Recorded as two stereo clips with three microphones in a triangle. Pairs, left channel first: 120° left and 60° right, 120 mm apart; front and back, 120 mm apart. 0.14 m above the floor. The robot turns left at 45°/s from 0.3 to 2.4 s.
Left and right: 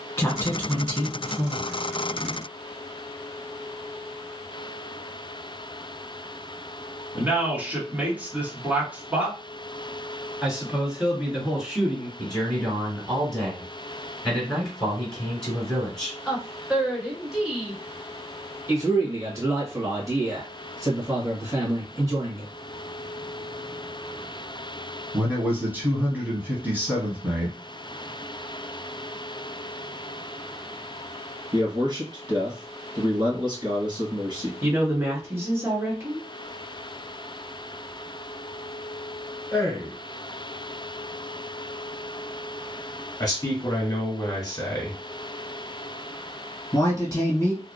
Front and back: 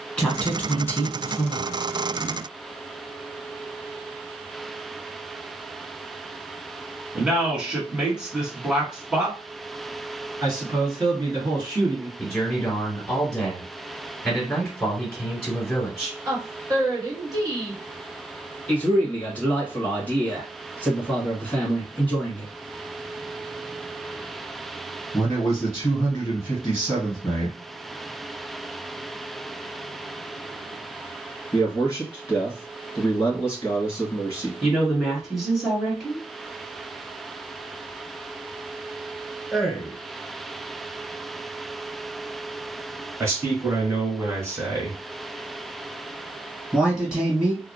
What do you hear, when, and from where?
0.2 s a woman speaking: 75° left, 1.2 m; by 1.8 s 10° left, 1.2 m
7.2 s a man speaking: 105° right, 1.1 m
10.4 s a man speaking: 140° right, 1.5 m
12.2 s a man speaking: 50° left, 1.7 m
16.2 s a woman speaking: 140° right, 1.3 m
18.7 s a man speaking: 60° right, 1.4 m
25.1 s a man speaking: 10° right, 1.2 m
31.5 s a man speaking: 50° right, 1.6 m
34.6 s a woman speaking: 95° right, 1.3 m
39.5 s a man speaking: 80° left, 1.1 m
43.2 s a man speaking: 135° left, 1.2 m
46.7 s a man speaking: 90° left, 1.5 m